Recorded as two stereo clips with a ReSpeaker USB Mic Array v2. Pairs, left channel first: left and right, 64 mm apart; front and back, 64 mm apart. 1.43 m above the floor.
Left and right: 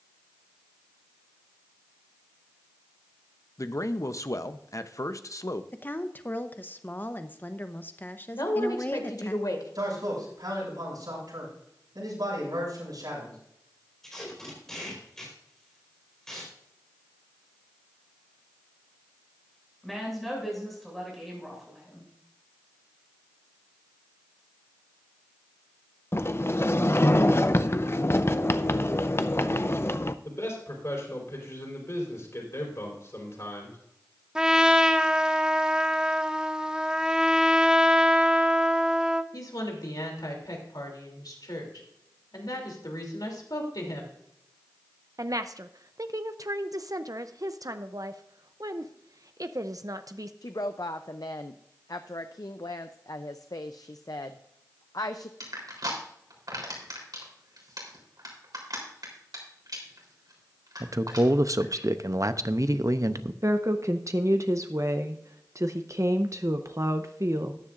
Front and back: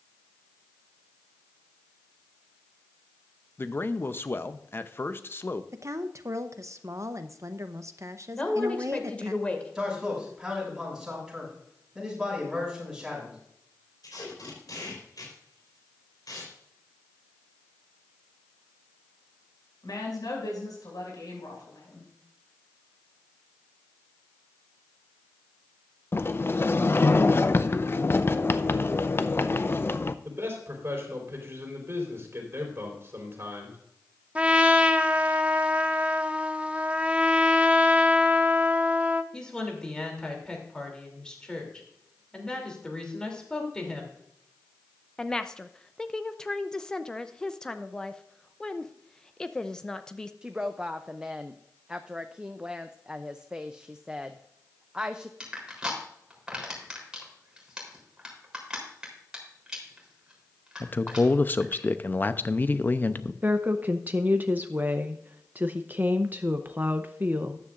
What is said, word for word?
The grain will swell, at first The slow. Count twirled his small and slender mustaches No in one a way that expected you to wait. Tarsos pounded upon the soft turf. Then his body emerged from the shadows. Man's no business to let a game ruffle him. The best professional pitchers in the business get their bumps sometimes. He's one of the anti-peck party in his church, and that is the reason I spoke to him. And Master, thinking of turning dissenter at his time of life, when, if it is not to be. She broke off, and then, after a keen glance at his face, she said, I should. I took hold of Soapstick and lapsed immediately into the. Ferko continued his way till he came to a plowed field.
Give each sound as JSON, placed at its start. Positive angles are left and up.
{"t": 3.6, "sound": "a man speaking", "azimuth_deg": 55, "distance_m": 0.7}
{"t": 5.7, "sound": "a woman speaking", "azimuth_deg": 150, "distance_m": 0.8}
{"t": 8.3, "sound": "a man speaking", "azimuth_deg": 70, "distance_m": 2.0}
{"t": 9.8, "sound": "a man speaking", "azimuth_deg": -95, "distance_m": 6.5}
{"t": 14.0, "sound": "tape being pulled", "azimuth_deg": 10, "distance_m": 4.0}
{"t": 19.8, "sound": "a woman speaking", "azimuth_deg": 0, "distance_m": 6.5}
{"t": 26.1, "sound": "a sliding door", "azimuth_deg": 45, "distance_m": 0.5}
{"t": 30.2, "sound": "a man speaking", "azimuth_deg": 130, "distance_m": 4.0}
{"t": 34.4, "sound": "a trumpet", "azimuth_deg": -150, "distance_m": 0.7}
{"t": 39.3, "sound": "a woman speaking", "azimuth_deg": 80, "distance_m": 3.0}
{"t": 45.2, "sound": "a woman speaking", "azimuth_deg": -75, "distance_m": 0.5}
{"t": 50.4, "sound": "a woman speaking", "azimuth_deg": 105, "distance_m": 0.5}
{"t": 55.4, "sound": "crushing", "azimuth_deg": -100, "distance_m": 3.5}
{"t": 60.8, "sound": "a man speaking", "azimuth_deg": -55, "distance_m": 0.6}
{"t": 63.4, "sound": "a woman speaking", "azimuth_deg": -120, "distance_m": 0.7}